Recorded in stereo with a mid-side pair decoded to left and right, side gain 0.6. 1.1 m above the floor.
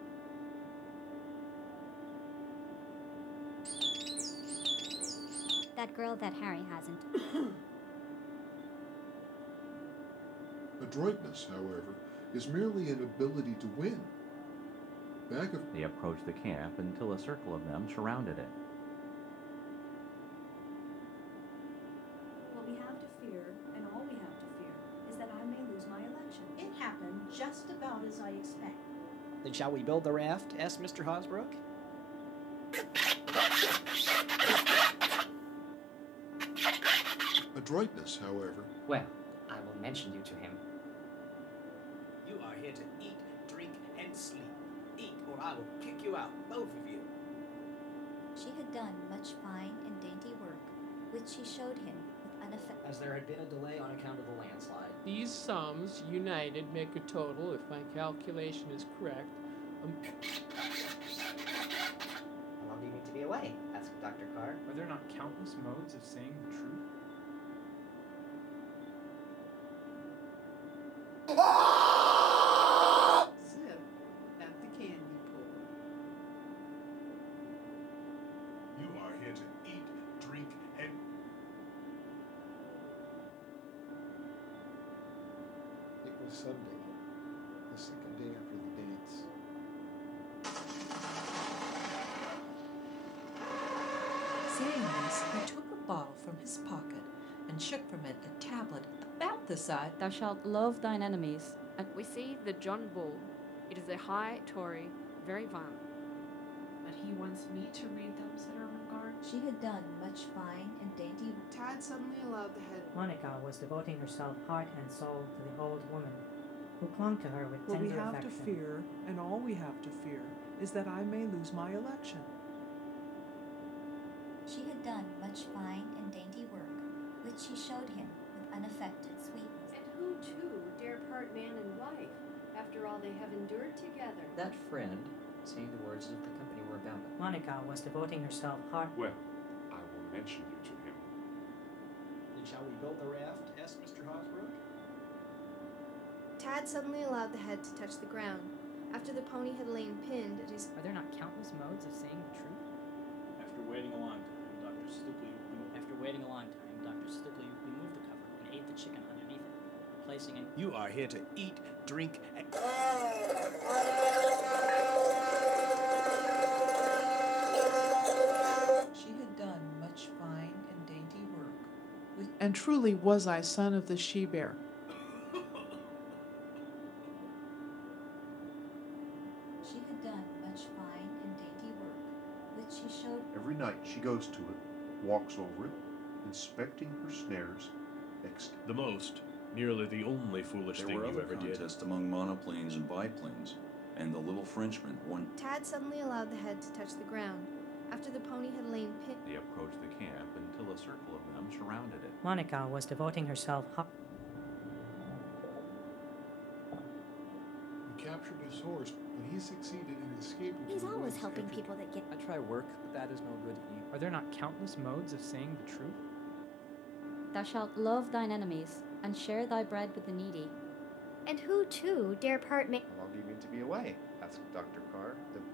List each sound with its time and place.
3.6 s a bird: 15° right, 0.7 m
5.8 s a woman speaking: 55° left, 0.6 m
7.1 s a cough: 10° left, 1.7 m
10.8 s a man speaking: 25° right, 1.1 m
15.7 s a man speaking: 35° right, 0.5 m
22.5 s a woman speaking: 70° left, 1.8 m
26.6 s a woman speaking: 70° left, 3 m
29.4 s a man speaking: 55° right, 0.6 m
32.7 s a squeak: 30° right, 0.6 m
37.5 s a man speaking: 45° left, 1.0 m
38.9 s a man speaking: 15° right, 2 m
42.2 s a man speaking: 45° left, 2 m
48.4 s a woman speaking: 25° left, 1.4 m
52.8 s a man speaking: 70° left, 2.5 m
55.0 s a woman speaking: 50° right, 0.8 m
60.0 s a squeak: 30° right, 1.4 m
62.6 s a man speaking: 45° left, 2 m
64.7 s a man speaking: 25° right, 1.4 m
71.3 s a scream: 50° right, 1.2 m
73.4 s a woman speaking: 60° left, 1.6 m
78.8 s a man speaking: 65° left, 3 m
86.0 s a man speaking: 70° left, 1.4 m
90.4 s sawing: straight ahead, 1.8 m
94.5 s a woman speaking: 20° left, 1.5 m
100.0 s a woman speaking: 30° right, 0.8 m
101.9 s a woman speaking: 15° left, 0.6 m
106.8 s a woman speaking: 70° left, 3 m
109.2 s a woman speaking: 60° left, 1.3 m
111.5 s a woman speaking: 15° right, 2.5 m
112.9 s a man speaking: 60° left, 1.0 m
117.7 s a woman speaking: 30° right, 1.0 m
124.5 s a woman speaking: 5° right, 2.5 m
129.7 s a woman speaking: 60° left, 2.5 m
134.4 s a man speaking: 10° right, 2 m
137.2 s a man speaking: 65° left, 1.6 m
139.0 s a man speaking: 25° left, 2.0 m
142.3 s a man speaking: 65° left, 3 m
146.4 s a woman speaking: 30° right, 1.6 m
150.8 s a man speaking: 70° left, 0.7 m
153.4 s a man speaking: 35° left, 1.9 m
155.7 s a man speaking: 35° left, 1.6 m
160.6 s a man speaking: 45° right, 0.5 m
162.5 s a blender: 5° right, 2.5 m
168.9 s a woman speaking: 15° right, 2 m
172.4 s a woman speaking: 20° left, 0.8 m
174.9 s a cough: 60° left, 2.5 m
179.6 s a woman speaking: 70° left, 3 m
183.3 s a man speaking: 25° right, 1.4 m
188.7 s a man speaking: 55° left, 1.0 m
190.8 s a man speaking: 15° right, 1.5 m
195.4 s a woman speaking: 25° right, 1.0 m
199.2 s a man speaking: 55° left, 1.1 m
202.2 s a man speaking: 30° right, 0.6 m
203.9 s a splash: 35° left, 2 m
207.9 s a man speaking: 15° left, 1.7 m
210.7 s a woman speaking: 5° left, 1.0 m
212.1 s a man speaking: 40° left, 0.6 m
213.9 s a man speaking: 50° right, 0.5 m
217.3 s a woman speaking: 5° left, 1.0 m
221.3 s a woman speaking: 60° left, 0.7 m
222.9 s a man speaking: 30° right, 1.2 m